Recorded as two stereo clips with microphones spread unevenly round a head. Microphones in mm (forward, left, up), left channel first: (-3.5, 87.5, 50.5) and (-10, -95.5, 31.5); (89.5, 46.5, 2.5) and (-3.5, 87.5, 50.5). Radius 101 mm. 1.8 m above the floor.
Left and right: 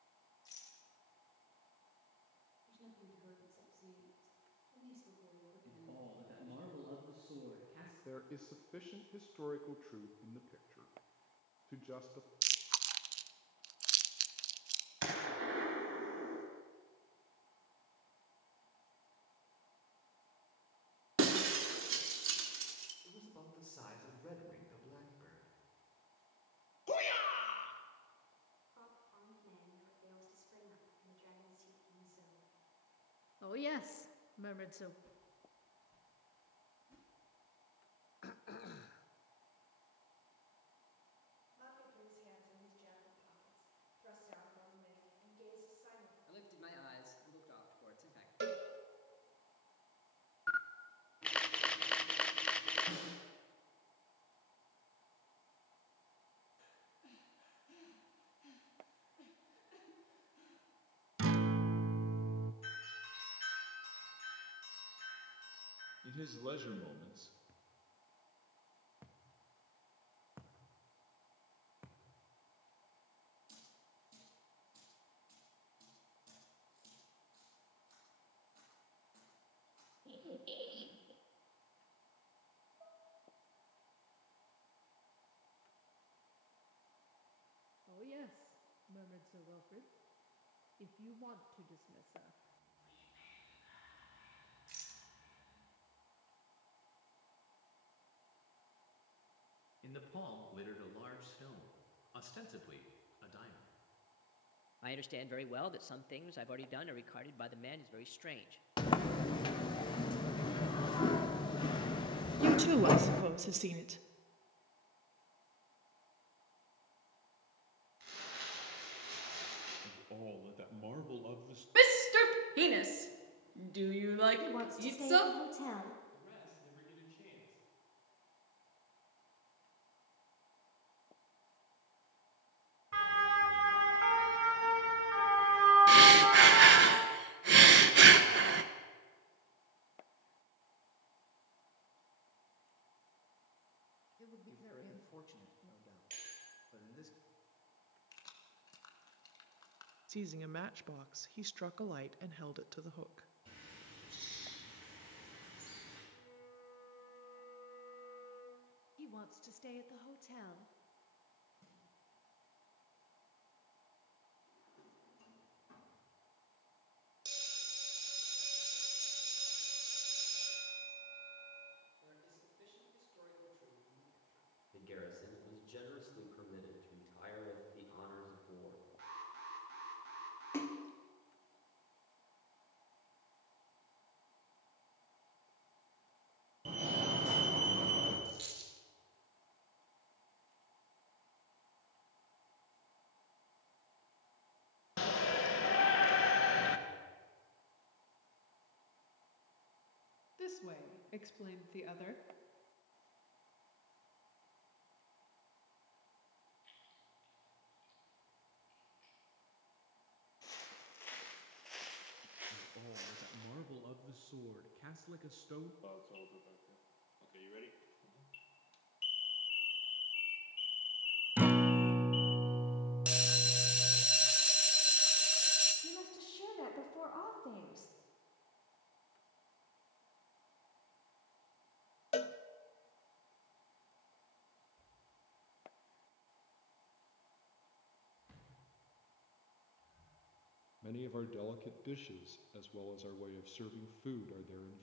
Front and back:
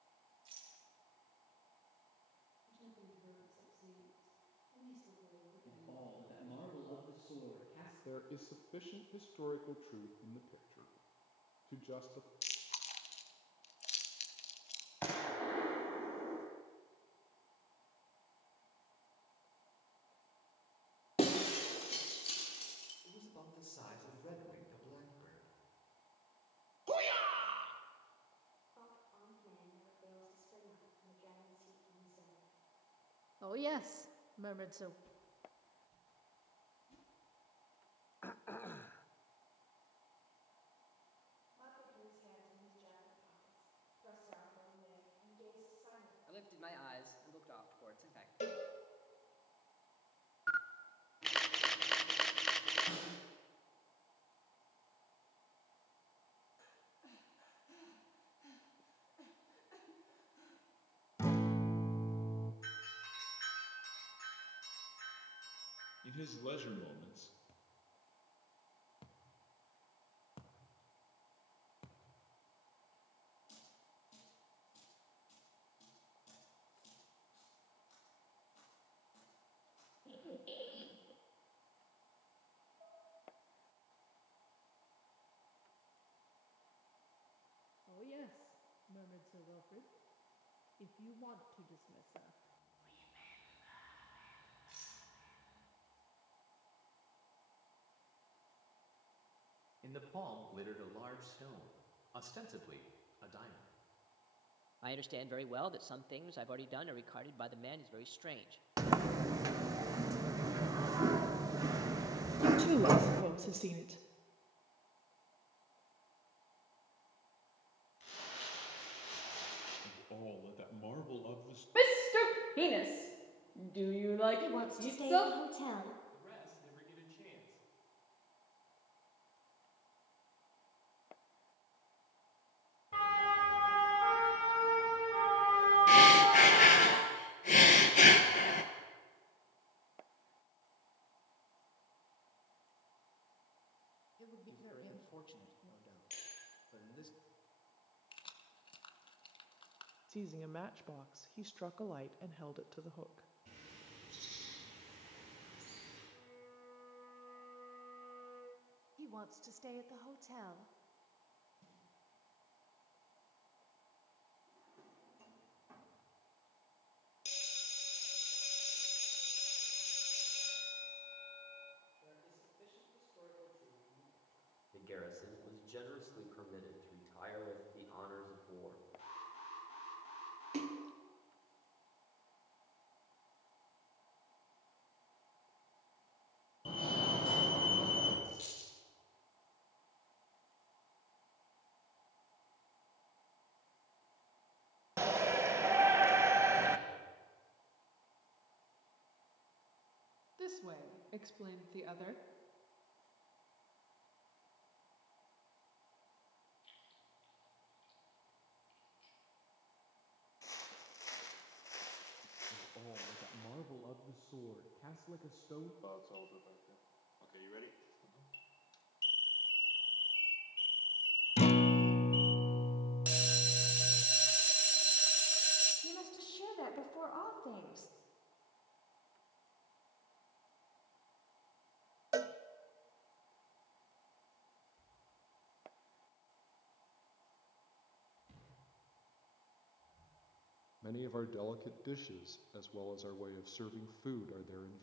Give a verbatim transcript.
There is sufficient historical truth in the picture to justify. It was about the size of Redwing the blackbird. Up armed men never fails to spring up when the dragons seek King Silver. Oh yes, murmured Soap. Malfoy put his hands in his jacket pockets, thrust out one leg, and gazed silently. I lifted my eyes and looked off towards Effect. In his leisure moments, oh yes, murmured Sir Wilfrid. If you want to dismiss her. In the palm glittered a large stone, ostensibly a diamond. I understand very well that some things I've already done are regarded by the man as very strange. You too, I suppose, have seen it. And all at that marvel of the... Mister Penis! Do you like he wants pizza? To stay at the hotel. The rest never get a chance. It would be very unfortunate, no doubt, but in this... Seizing a matchbox, he struck a light and held it to the hook. He wants to stay at the hotel. There is sufficient historical truth in the picture. The garrison was generously permitted to retire with the honors of war. This way, explained the other. And all with that marvel of the sword, cast like a stone. That's all deducted. Okay, you ready? Mm-hmm. You must assure that before all things. Many of our delicate dishes, as well as our way of serving food, are there in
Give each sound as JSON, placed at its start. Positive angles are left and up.
{"t": 0.5, "sound": "a rattle", "azimuth_deg": 155, "distance_m": 4.0}
{"t": 2.7, "sound": "a woman speaking", "azimuth_deg": -150, "distance_m": 8.5}
{"t": 5.7, "sound": "a man speaking", "azimuth_deg": -55, "distance_m": 3.0}
{"t": 8.1, "sound": "a man speaking", "azimuth_deg": 0, "distance_m": 1.2}
{"t": 12.4, "sound": "chewing", "azimuth_deg": -85, "distance_m": 0.6}
{"t": 15.0, "sound": "a gunshot", "azimuth_deg": -115, "distance_m": 4.5}
{"t": 21.2, "sound": "breaking glass", "azimuth_deg": -95, "distance_m": 2.0}
{"t": 23.0, "sound": "a man speaking", "azimuth_deg": 5, "distance_m": 6.5}
{"t": 26.9, "sound": "a shout", "azimuth_deg": 140, "distance_m": 2.5}
{"t": 28.7, "sound": "a woman speaking", "azimuth_deg": -110, "distance_m": 5.5}
{"t": 33.4, "sound": "a woman speaking", "azimuth_deg": 120, "distance_m": 1.2}
{"t": 35.0, "sound": "a whoosh", "azimuth_deg": -10, "distance_m": 4.0}
{"t": 38.2, "sound": "throat clearing", "azimuth_deg": 50, "distance_m": 0.7}
{"t": 41.6, "sound": "a woman speaking", "azimuth_deg": -140, "distance_m": 7.5}
{"t": 46.3, "sound": "a man speaking", "azimuth_deg": 60, "distance_m": 3.0}
{"t": 48.4, "sound": "a cowbell", "azimuth_deg": -60, "distance_m": 2.5}
{"t": 50.5, "sound": "a camera shutter", "azimuth_deg": 150, "distance_m": 0.7}
{"t": 52.9, "sound": "a snare drum", "azimuth_deg": 5, "distance_m": 9.0}
{"t": 56.6, "sound": "breathing", "azimuth_deg": 40, "distance_m": 4.5}
{"t": 61.2, "sound": "a guitar", "azimuth_deg": -105, "distance_m": 0.9}
{"t": 62.6, "sound": "a doorbell", "azimuth_deg": 30, "distance_m": 9.5}
{"t": 66.0, "sound": "a man speaking", "azimuth_deg": -25, "distance_m": 1.9}
{"t": 67.5, "sound": "a thud", "azimuth_deg": -15, "distance_m": 1.2}
{"t": 73.5, "sound": "a dropped coin", "azimuth_deg": -45, "distance_m": 7.0}
{"t": 80.0, "sound": "a squeak", "azimuth_deg": -140, "distance_m": 1.3}
{"t": 82.8, "sound": "dishes clattering", "azimuth_deg": -165, "distance_m": 6.5}
{"t": 87.9, "sound": "a woman speaking", "azimuth_deg": -50, "distance_m": 0.9}
{"t": 92.5, "sound": "whispering", "azimuth_deg": 55, "distance_m": 2.0}
{"t": 94.7, "sound": "a rattle", "azimuth_deg": -130, "distance_m": 3.0}
{"t": 99.8, "sound": "a man speaking", "azimuth_deg": 105, "distance_m": 2.5}
{"t": 104.8, "sound": "a man speaking", "azimuth_deg": 130, "distance_m": 0.7}
{"t": 108.8, "sound": "a sliding door", "azimuth_deg": 145, "distance_m": 0.9}
{"t": 112.4, "sound": "a woman speaking", "azimuth_deg": -145, "distance_m": 1.1}
{"t": 118.0, "sound": "crumpling", "azimuth_deg": -55, "distance_m": 9.5}
{"t": 119.8, "sound": "a man speaking", "azimuth_deg": -40, "distance_m": 1.7}
{"t": 121.8, "sound": "a shout", "azimuth_deg": -115, "distance_m": 1.5}
{"t": 124.4, "sound": "a woman speaking", "azimuth_deg": 15, "distance_m": 3.5}
{"t": 126.1, "sound": "a man speaking", "azimuth_deg": 40, "distance_m": 9.5}
{"t": 132.9, "sound": "a siren", "azimuth_deg": -85, "distance_m": 5.5}
{"t": 135.9, "sound": "breathing", "azimuth_deg": -70, "distance_m": 1.1}
{"t": 144.2, "sound": "a man speaking", "azimuth_deg": 15, "distance_m": 2.5}
{"t": 146.1, "sound": "a bell", "azimuth_deg": -40, "distance_m": 4.5}
{"t": 148.1, "sound": "keys jangling", "azimuth_deg": 20, "distance_m": 1.4}
{"t": 150.1, "sound": "a woman speaking", "azimuth_deg": -125, "distance_m": 0.6}
{"t": 153.4, "sound": "a bird", "azimuth_deg": -155, "distance_m": 9.0}
{"t": 156.1, "sound": "a flute", "azimuth_deg": 60, "distance_m": 3.5}
{"t": 159.0, "sound": "a woman speaking", "azimuth_deg": 120, "distance_m": 1.3}
{"t": 161.6, "sound": "a snare drum", "azimuth_deg": -170, "distance_m": 7.0}
{"t": 164.5, "sound": "a drawer", "azimuth_deg": 95, "distance_m": 3.5}
{"t": 167.2, "sound": "a bell", "azimuth_deg": -20, "distance_m": 2.5}
{"t": 172.0, "sound": "a man speaking", "azimuth_deg": -110, "distance_m": 7.0}
{"t": 174.7, "sound": "a man speaking", "azimuth_deg": 40, "distance_m": 5.5}
{"t": 179.0, "sound": "an alarm", "azimuth_deg": -60, "distance_m": 3.5}
{"t": 180.5, "sound": "a splash", "azimuth_deg": 165, "distance_m": 1.5}
{"t": 186.7, "sound": "a fire alarm", "azimuth_deg": -45, "distance_m": 3.5}
{"t": 188.2, "sound": "a dropped coin", "azimuth_deg": -55, "distance_m": 3.0}
{"t": 195.0, "sound": "a shout", "azimuth_deg": 100, "distance_m": 2.0}
{"t": 200.4, "sound": "a woman speaking", "azimuth_deg": 135, "distance_m": 2.0}
{"t": 206.6, "sound": "keys jangling", "azimuth_deg": 5, "distance_m": 5.5}
{"t": 210.4, "sound": "footsteps", "azimuth_deg": 50, "distance_m": 2.0}
{"t": 212.5, "sound": "a man speaking", "azimuth_deg": -110, "distance_m": 1.1}
{"t": 215.8, "sound": "an alarm", "azimuth_deg": 35, "distance_m": 1.3}
{"t": 221.4, "sound": "a guitar", "azimuth_deg": -10, "distance_m": 0.6}
{"t": 223.1, "sound": "a bell", "azimuth_deg": 180, "distance_m": 1.5}
{"t": 225.8, "sound": "a woman speaking", "azimuth_deg": 20, "distance_m": 3.5}
{"t": 232.1, "sound": "a cowbell", "azimuth_deg": 135, "distance_m": 0.7}
{"t": 234.8, "sound": "a thud", "azimuth_deg": -170, "distance_m": 8.5}
{"t": 240.8, "sound": "a man speaking", "azimuth_deg": 30, "distance_m": 1.1}